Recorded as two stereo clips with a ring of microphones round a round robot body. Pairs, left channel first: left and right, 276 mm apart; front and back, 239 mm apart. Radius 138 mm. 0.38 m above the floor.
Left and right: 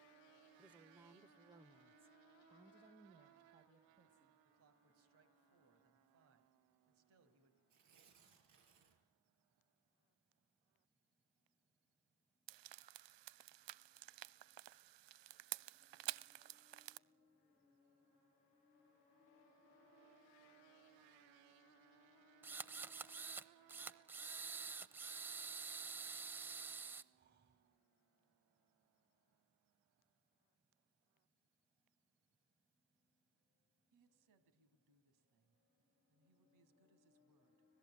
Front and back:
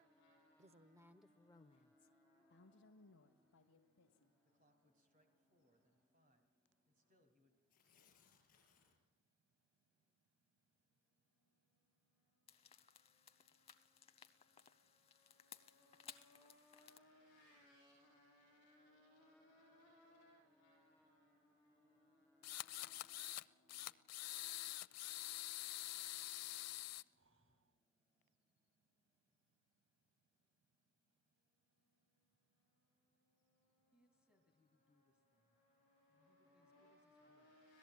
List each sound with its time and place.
0.6 s a woman speaking: 175° right, 0.8 m; by 4.3 s 20° right, 2 m
4.5 s a man speaking: 125° right, 2.5 m
7.7 s tearing paper: 60° right, 6.5 m
12.5 s frying: 70° right, 0.6 m
22.4 s a drill: 10° right, 0.8 m
27.1 s breathing: 140° right, 2 m
33.9 s a woman speaking: 95° right, 2.5 m